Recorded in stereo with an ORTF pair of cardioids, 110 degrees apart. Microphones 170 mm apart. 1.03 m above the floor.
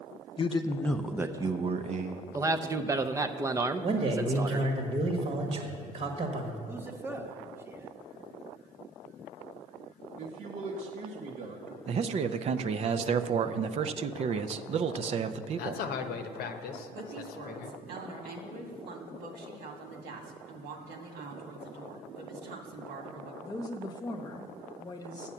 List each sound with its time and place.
0.4 s a man speaking: 30° left, 0.7 m; by 2.2 s 55° right, 0.9 m
2.3 s a man speaking: 20° right, 0.6 m
3.8 s a man speaking: 35° right, 1.2 m
6.7 s a man speaking: 15° right, 1.1 m
10.2 s a man speaking: 50° right, 1.0 m
11.9 s a man speaking: 40° right, 0.5 m
15.6 s a man speaking: 70° left, 0.8 m
16.9 s a woman speaking: 70° right, 1.7 m
23.4 s a woman speaking: 25° left, 1.1 m